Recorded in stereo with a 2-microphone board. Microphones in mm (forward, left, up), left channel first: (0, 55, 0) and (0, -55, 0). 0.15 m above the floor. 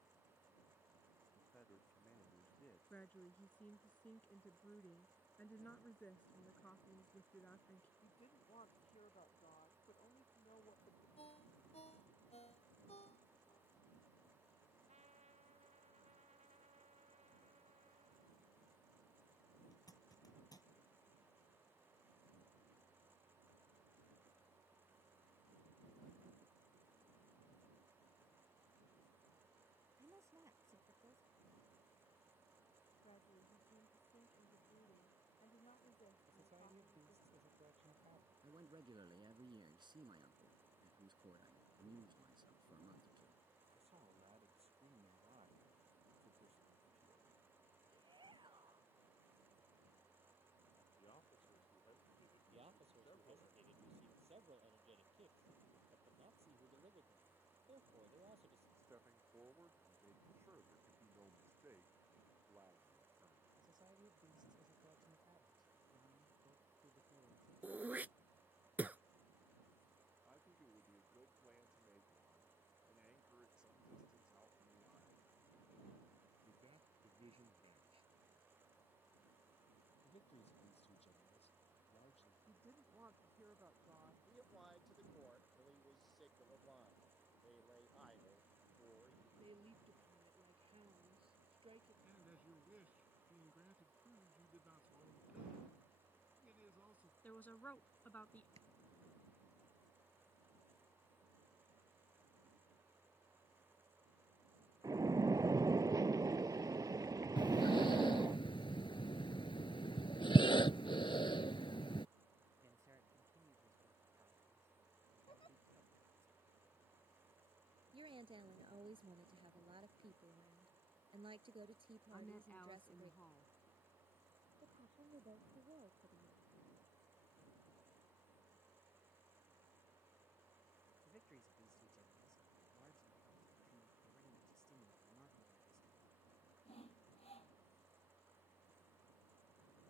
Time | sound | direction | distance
1.2 | a man speaking | 15° left (ahead or behind) | ?
2.9 | a woman speaking | 15° left (ahead or behind) | ?
8.0 | a woman speaking | 70° left (ahead or behind) | ?
11.2 | a ringtone | 70° left (ahead or behind) | ?
14.9 | a trumpet | 85° right | ?
19.7 | a zipper | 35° left (ahead or behind) | ?
30.0 | a woman speaking | 25° right (ahead or behind) | ?
33.0 | a woman speaking | 80° left | ?
36.3 | a man speaking | 70° right (ahead or behind) | ?
38.4 | a man speaking | 45° right (ahead or behind) | ?
43.6 | a man speaking | 65° right (ahead or behind) | ?
47.9 | a shout | 45° right (ahead or behind) | ?
51.0 | a man speaking | 50° left (ahead or behind) | ?
52.5 | a man speaking | 70° right (ahead or behind) | ?
58.8 | a man speaking | 25° right (ahead or behind) | ?
63.6 | a man speaking | 40° right (ahead or behind) | ?
67.6 | throat clearing | 15° right (ahead or behind) | ?
70.2 | a man speaking | 5° right (ahead or behind) | ?
76.4 | a man speaking | 60° right (ahead or behind) | ?
80.0 | a man speaking | 70° left (ahead or behind) | ?
82.5 | a woman speaking | 20° right (ahead or behind) | ?
84.3 | a man speaking | centre (ahead or behind) | ?
89.4 | a woman speaking | 55° right (ahead or behind) | ?
92.0 | a man speaking | 15° right (ahead or behind) | ?
97.2 | a woman speaking | 15° left (ahead or behind) | ?
98.6 | tapping | 65° right (ahead or behind) | ?
104.8 | a splash | 35° right (ahead or behind) | ?
107.4 | breathing | 50° left (ahead or behind) | ?
112.6 | a man speaking | 25° right (ahead or behind) | ?
115.3 | a giggle | 50° left (ahead or behind) | ?
117.9 | a woman speaking | 55° right (ahead or behind) | ?
122.1 | a woman speaking | 15° left (ahead or behind) | ?
124.6 | a woman speaking | 70° right (ahead or behind) | ?
131.1 | a man speaking | 5° left (ahead or behind) | ?
136.7 | sawing | 70° left (ahead or behind) | ?